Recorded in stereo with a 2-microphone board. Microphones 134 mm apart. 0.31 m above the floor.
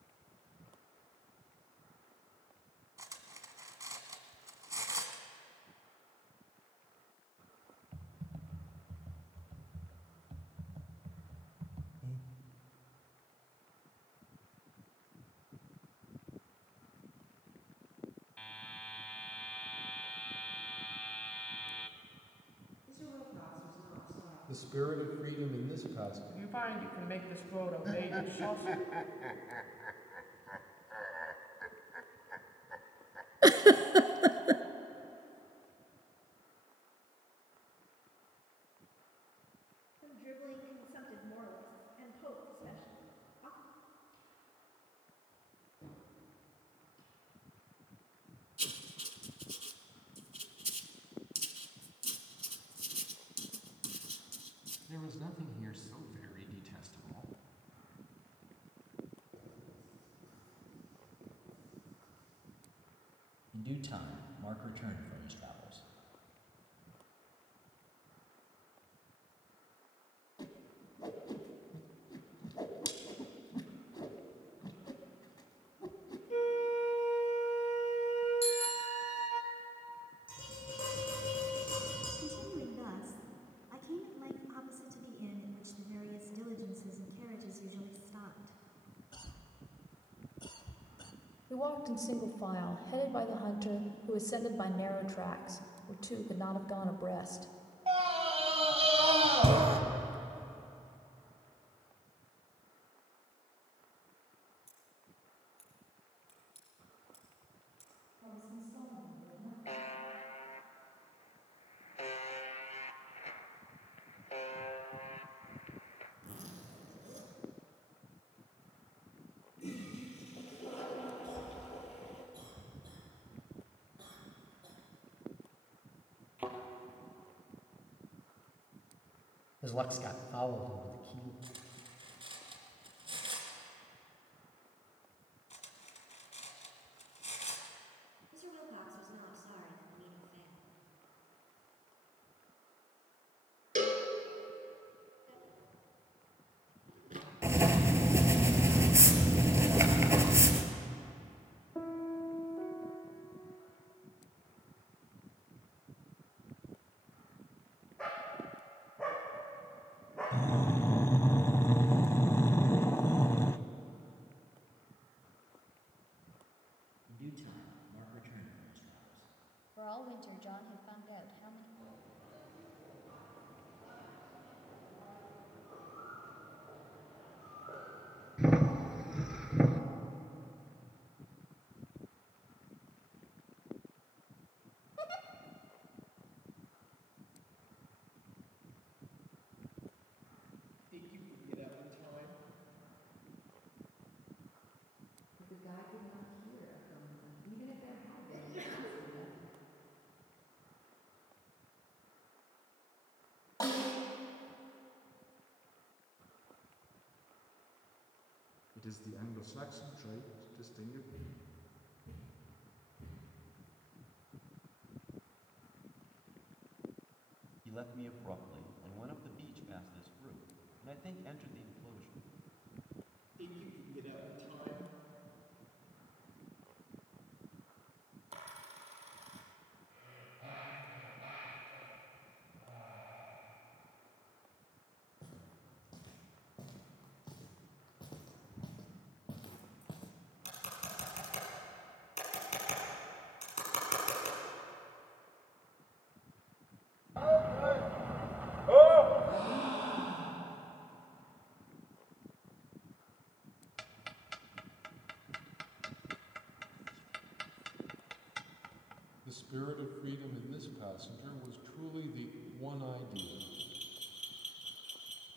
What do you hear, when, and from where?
3.0 s cutlery clinking: 25° right (ahead or behind), 1.3 m
7.9 s typing on a keyboard: 55° right (ahead or behind), 1.0 m
12.0 s breathing: 20° right (ahead or behind), 0.9 m
18.4 s a buzzer: 10° left (ahead or behind), 0.9 m
22.9 s a woman speaking: 20° left (ahead or behind), 5 m
24.5 s a man speaking: 25° right (ahead or behind), 1.7 m
26.3 s a woman speaking: 15° left (ahead or behind), 2.5 m
27.8 s laughter: 5° left (ahead or behind), 1.5 m
33.4 s a giggle: 30° right (ahead or behind), 0.6 m
40.0 s a woman speaking: 75° left (ahead or behind), 5 m
42.6 s a cupboard door: 35° left (ahead or behind), 7 m
48.6 s writing: 55° right (ahead or behind), 1.0 m
54.9 s a man speaking: 5° right (ahead or behind), 2.5 m
59.3 s writing: 70° right (ahead or behind), 6 m
63.5 s a man speaking: 40° right (ahead or behind), 1.9 m
70.4 s a whoosh: 30° left (ahead or behind), 1.4 m
76.3 s a flute: 60° left (ahead or behind), 1.7 m
78.4 s a bicycle bell: 50° left (ahead or behind), 4 m
80.3 s tapping: 40° left (ahead or behind), 10 m
82.2 s a woman speaking: 20° right (ahead or behind), 2.5 m
89.1 s a cough: 35° left (ahead or behind), 1.6 m
91.5 s a woman speaking: 30° left (ahead or behind), 1.4 m
97.9 s a scream: 50° right (ahead or behind), 2 m
104.7 s scissors: 50° left (ahead or behind), 5 m
108.2 s a woman speaking: 50° right (ahead or behind), 10 m
109.7 s a buzzer: 60° left (ahead or behind), 0.9 m
116.2 s a zipper: 70° right (ahead or behind), 3 m
119.6 s a toilet flushing: 55° left (ahead or behind), 3.5 m
121.2 s a cough: 30° right (ahead or behind), 7.5 m
126.4 s a thud: 10° right (ahead or behind), 3 m
129.6 s a man speaking: 10° left (ahead or behind), 1.8 m
131.4 s cutlery clinking: 40° right (ahead or behind), 3 m
135.5 s cutlery clinking: 60° left (ahead or behind), 1.8 m
138.3 s a woman speaking: 65° right (ahead or behind), 4.5 m
143.8 s a cowbell: 75° right (ahead or behind), 2.5 m
145.3 s a drawer: 75° right (ahead or behind), 1.8 m
147.4 s writing: 20° right (ahead or behind), 1.3 m
151.8 s a piano: 15° left (ahead or behind), 1.7 m
158.0 s a dog barking: 5° left (ahead or behind), 6 m
160.3 s breathing: 20° left (ahead or behind), 0.6 m
167.1 s a man speaking: 75° right (ahead or behind), 4 m
169.8 s a woman speaking: 40° left (ahead or behind), 1.6 m
171.8 s a bird: centre (ahead or behind), 9.5 m
178.4 s a crack: 5° right (ahead or behind), 1.4 m
185.0 s a giggle: 35° left (ahead or behind), 1.4 m
190.9 s a woman speaking: 80° right, 4.5 m
195.4 s a woman speaking: 70° left (ahead or behind), 4.5 m
198.3 s a sneeze: 70° right (ahead or behind), 4 m
203.6 s a snare drum: 30° left (ahead or behind), 6 m
208.8 s a man speaking: 25° left (ahead or behind), 3 m
211.1 s a thud: 55° right (ahead or behind), 6.5 m
217.7 s a man speaking: 10° right (ahead or behind), 1.7 m
223.4 s a woman speaking: 70° right (ahead or behind), 4.5 m
228.3 s a dropped coin: 55° right (ahead or behind), 2.5 m
229.9 s breathing: 45° right (ahead or behind), 8.5 m
235.2 s footsteps: 35° left (ahead or behind), 4.5 m; by 240.1 s 40° left (ahead or behind), 1.7 m
240.4 s typing on a keyboard: 65° left (ahead or behind), 4 m
247.2 s a shout: 15° right (ahead or behind), 1.3 m
249.3 s a gasp: 50° left (ahead or behind), 8.5 m
253.8 s ticking: centre (ahead or behind), 0.7 m
259.2 s a man speaking: 45° right (ahead or behind), 1.6 m
263.1 s a bell: 65° right (ahead or behind), 3.5 m